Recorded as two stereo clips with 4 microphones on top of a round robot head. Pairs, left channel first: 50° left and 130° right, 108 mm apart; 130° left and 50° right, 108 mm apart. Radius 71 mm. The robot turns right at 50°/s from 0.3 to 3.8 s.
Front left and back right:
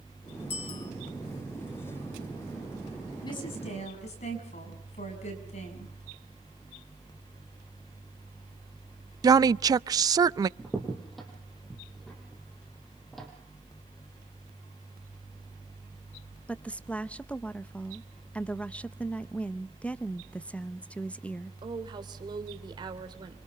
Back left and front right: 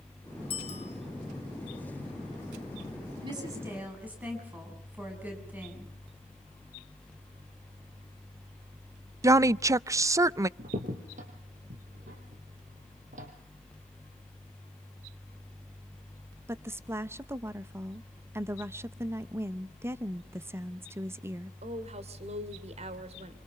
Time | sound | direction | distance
0.5 | a bicycle bell | 90° left | 4.5 m
3.2 | a woman speaking | 5° right | 7 m
9.2 | a woman speaking | 95° right | 0.5 m
10.6 | a crack | 40° right | 4 m
16.5 | a woman speaking | 15° right | 0.8 m
21.6 | a woman speaking | 75° right | 3 m